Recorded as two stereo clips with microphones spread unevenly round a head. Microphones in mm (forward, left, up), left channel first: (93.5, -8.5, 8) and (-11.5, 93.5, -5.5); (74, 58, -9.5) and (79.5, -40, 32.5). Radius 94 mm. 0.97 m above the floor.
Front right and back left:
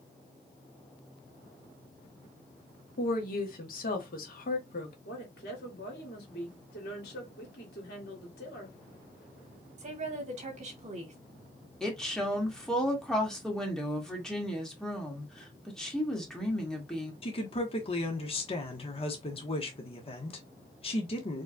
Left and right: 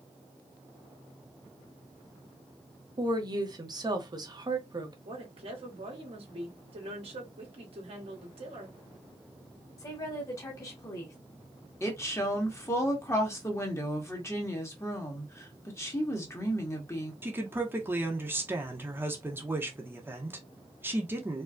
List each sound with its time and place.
3.0 s a woman speaking: 35° right, 1.4 m
5.0 s a woman speaking: 70° right, 2 m
9.8 s a woman speaking: 125° left, 1.5 m
11.8 s a woman speaking: 45° left, 2.0 m
17.2 s a woman speaking: 5° right, 1.1 m